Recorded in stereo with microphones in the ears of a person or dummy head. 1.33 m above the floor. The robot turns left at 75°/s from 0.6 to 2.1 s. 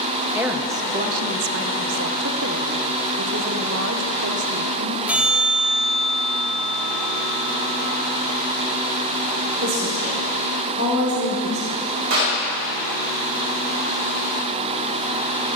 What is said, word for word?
Parents, blushing in spite of himself, took him, which was in the large porcelain kingdom. This is always in peace.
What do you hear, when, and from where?
0.3 s a woman speaking: 5° right, 0.9 m; by 5.0 s 120° right, 0.9 m
5.1 s a bell: 5° right (ahead or behind), 1.9 m
9.6 s a woman speaking: 75° right (ahead or behind), 3.5 m
12.1 s a clap: 60° right (ahead or behind), 4.5 m